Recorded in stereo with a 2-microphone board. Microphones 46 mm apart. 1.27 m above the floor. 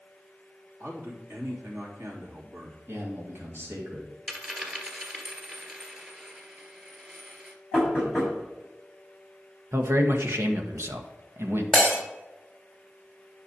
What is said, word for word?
I will do anything I can to help Bert. The animal becomes sacred. Felt very much ashamed of himself and went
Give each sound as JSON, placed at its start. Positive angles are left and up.
{"t": 0.8, "sound": "a man speaking", "side_deg": -60, "distance_m": 3.0}
{"t": 2.9, "sound": "a man speaking", "side_deg": -60, "distance_m": 3.0}
{"t": 4.3, "sound": "a dropped coin", "side_deg": -15, "distance_m": 1.4}
{"t": 7.7, "sound": "knocking", "side_deg": -5, "distance_m": 5.0}
{"t": 9.7, "sound": "a man speaking", "side_deg": -65, "distance_m": 1.3}
{"t": 11.7, "sound": "breaking glass", "side_deg": 15, "distance_m": 4.0}